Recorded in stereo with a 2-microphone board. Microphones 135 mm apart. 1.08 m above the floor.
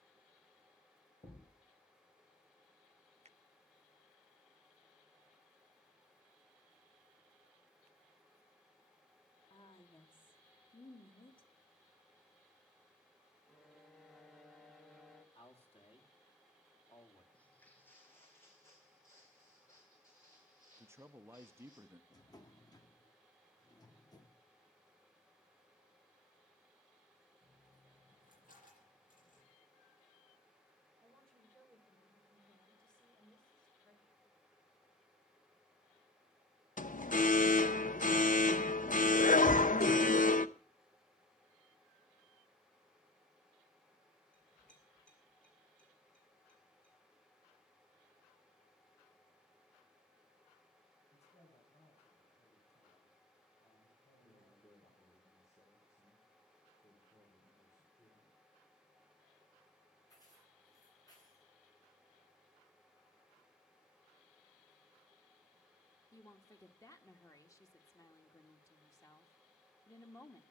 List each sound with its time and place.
1.2 s a thud: 55° left (ahead or behind), 5 m
3.2 s a finger snap: 55° right (ahead or behind), 0.6 m
9.5 s a woman speaking: 40° left (ahead or behind), 2 m
13.5 s a violin: centre (ahead or behind), 1.4 m
15.3 s a man speaking: 50° left (ahead or behind), 3 m
17.3 s footsteps: 10° left (ahead or behind), 3 m; by 21.8 s 25° left (ahead or behind), 8.5 m
20.8 s a man speaking: 20° right (ahead or behind), 0.8 m
22.1 s a drawer: 30° left (ahead or behind), 1.3 m
27.4 s a dropped coin: 80° left, 9 m
31.0 s a woman speaking: 5° left (ahead or behind), 5 m
36.8 s an alarm: 80° left, 0.7 m
39.5 s a thud: 20° right (ahead or behind), 5 m
44.3 s a clink: 10° left (ahead or behind), 6 m
51.1 s a man speaking: 50° left (ahead or behind), 9 m
54.2 s a man speaking: 25° left (ahead or behind), 3.5 m
60.1 s keys jangling: 25° left (ahead or behind), 9.5 m
66.1 s a woman speaking: 25° left (ahead or behind), 1.5 m